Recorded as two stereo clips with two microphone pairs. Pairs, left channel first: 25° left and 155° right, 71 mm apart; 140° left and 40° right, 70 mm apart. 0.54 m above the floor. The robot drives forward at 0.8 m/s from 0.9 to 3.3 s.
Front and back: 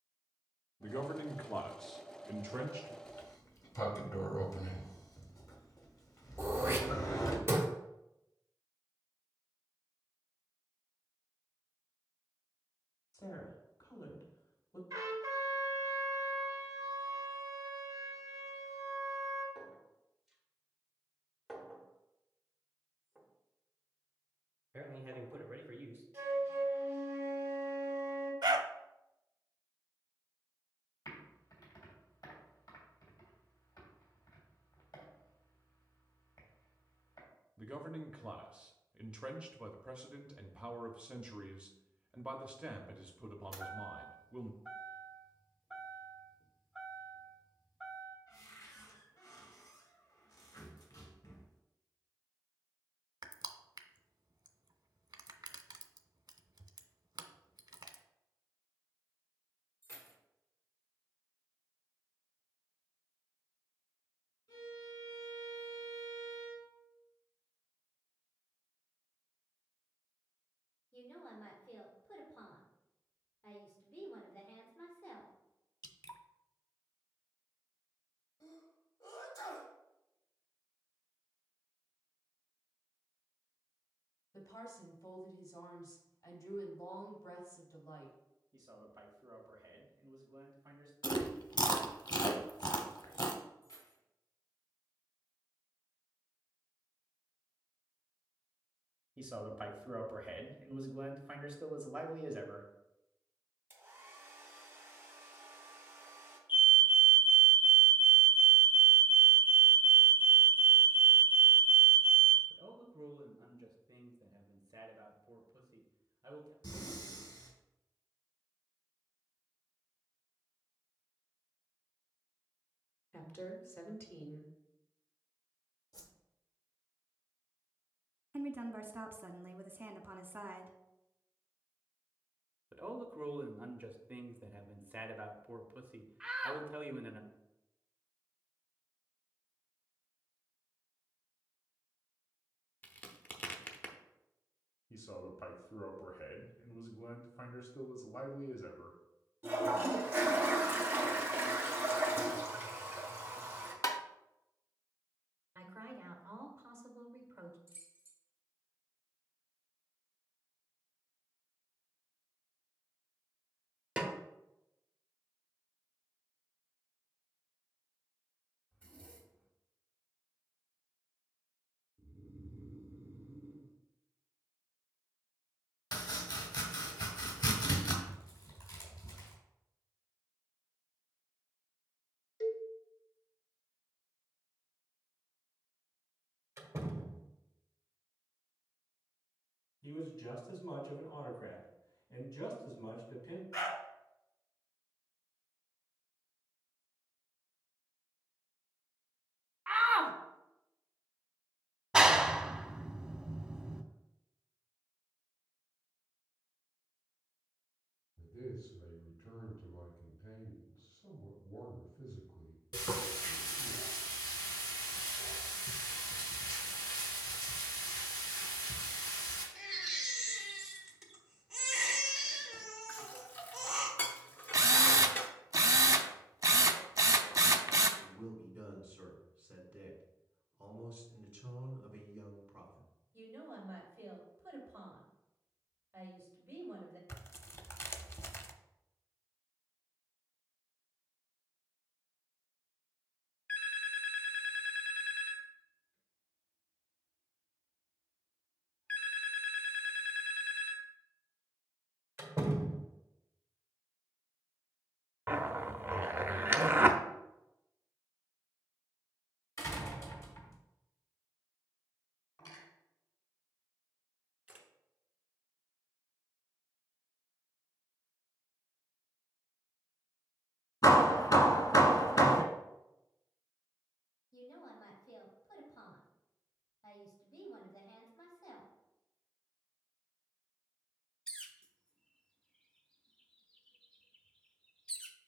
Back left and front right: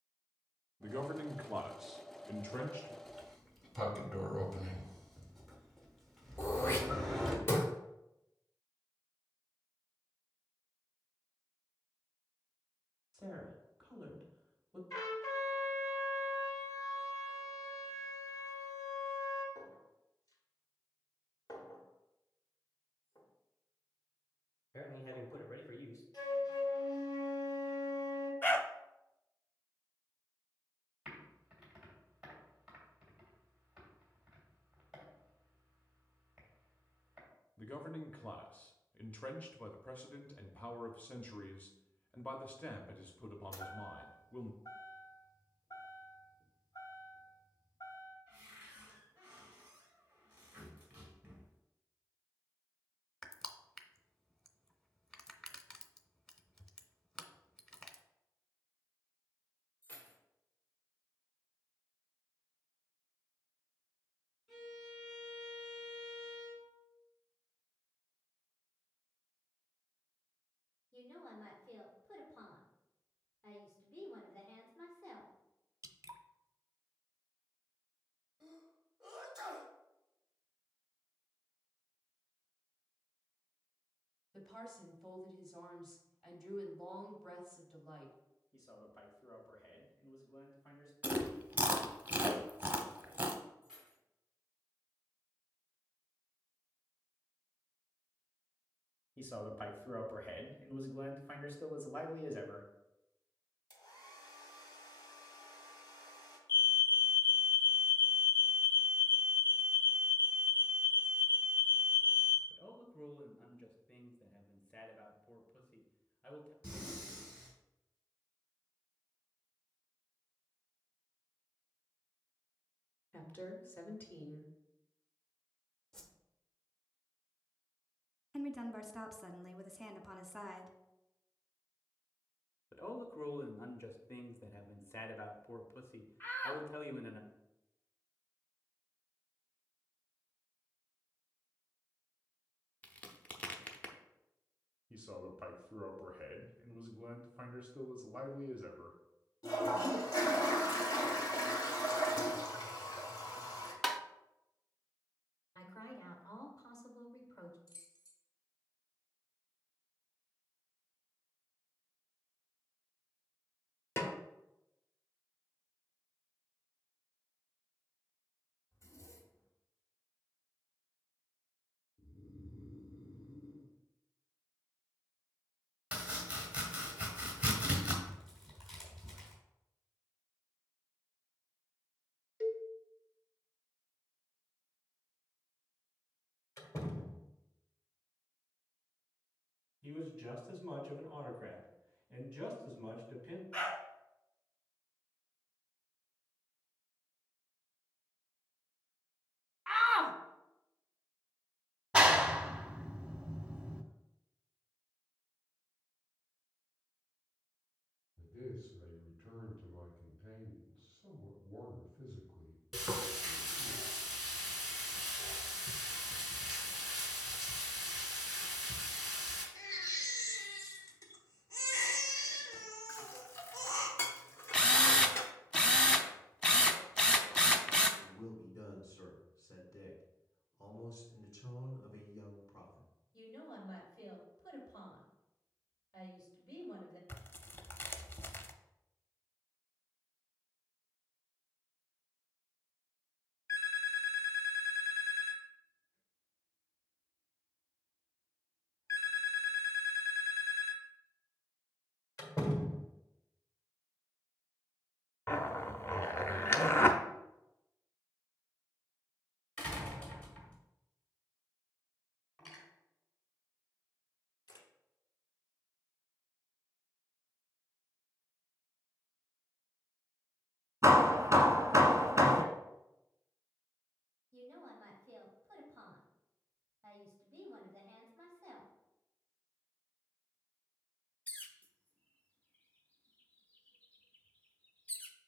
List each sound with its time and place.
0.8 s a man speaking: straight ahead, 1.0 m; by 3.0 s straight behind, 1.0 m
3.0 s a sliding door: 40° left, 1.2 m; by 7.4 s 50° left, 1.0 m
6.4 s throat clearing: 170° left, 1.3 m
13.1 s a woman speaking: 40° left, 3 m
14.9 s a trumpet: 170° left, 2.5 m
19.6 s a clink: 120° left, 1.4 m
24.7 s a man speaking: 155° left, 1.1 m
26.1 s a flute: 145° left, 2.5 m
28.4 s a dog barking: 160° right, 0.6 m
31.1 s typing on a keyboard: 35° left, 2.5 m
37.6 s a man speaking: 160° left, 0.7 m
43.5 s a chime: 120° left, 1.3 m
48.3 s a cupboard door: 25° left, 2.5 m
53.2 s crushing: 140° right, 0.6 m
59.8 s keys jangling: 75° left, 1.5 m
64.5 s a violin: 45° left, 3.5 m
70.9 s a woman speaking: 70° left, 1.5 m
75.8 s dripping: 5° right, 0.6 m
78.4 s a sneeze: 35° left, 2.5 m
84.3 s a woman speaking: 45° left, 3.5 m
88.5 s a man speaking: 170° left, 2 m
91.0 s chewing: 20° left, 0.9 m
93.6 s keys jangling: 35° left, 2.5 m
99.2 s a man speaking: 150° left, 1.0 m
103.7 s a hair dryer: 150° left, 1.7 m
106.5 s a fire alarm: 155° left, 2 m
112.5 s a man speaking: 160° right, 1.8 m
116.6 s breathing: 30° left, 3.5 m
123.1 s a woman speaking: 80° left, 1.5 m
125.9 s a whoosh: 50° left, 0.8 m
128.3 s a woman speaking: 125° right, 0.8 m
132.7 s a man speaking: 155° left, 0.9 m
136.2 s a shout: 135° left, 0.8 m
142.8 s a crack: 75° left, 0.7 m
144.9 s a man speaking: 20° left, 0.8 m
149.4 s a toilet flushing: 150° left, 1.5 m
153.8 s tapping: 45° left, 0.5 m
155.6 s a woman speaking: 155° left, 1.5 m
157.7 s keys jangling: 150° left, 2.5 m
164.0 s a snare drum: 145° left, 1.0 m
168.7 s a zipper: 95° left, 1.7 m
172.0 s snoring: 150° left, 1.1 m
175.9 s chopping: 25° left, 1.4 m
178.1 s tearing paper: 50° left, 3 m
182.4 s a cowbell: 25° left, 0.9 m
186.6 s a door slam: 165° left, 1.3 m
189.8 s a man speaking: 30° left, 3.5 m
193.5 s a dog barking: 65° left, 1.2 m
199.7 s a shout: 115° right, 0.7 m
201.9 s a clap: 85° right, 0.6 m
208.2 s a man speaking: 40° left, 3 m
212.7 s frying: 40° left, 2 m
219.6 s a baby crying: 125° left, 1.3 m
222.9 s dishes clattering: 85° left, 0.7 m
224.5 s a drill: 145° right, 0.7 m
228.0 s a man speaking: 145° left, 2 m
233.1 s a woman speaking: 150° left, 3 m
237.1 s tearing paper: 75° left, 0.5 m
243.5 s a phone ringing: 95° left, 1.6 m
252.2 s a door slam: 160° left, 1.7 m
255.3 s a zipper: 170° left, 0.5 m
259.6 s a door slam: 65° left, 1.9 m
262.4 s cutlery clinking: 50° left, 3 m
264.5 s a camera shutter: 135° left, 1.3 m
270.8 s hammering: 5° left, 1.3 m
274.3 s a woman speaking: 10° left, 3.5 m
281.3 s a bird: 90° left, 0.6 m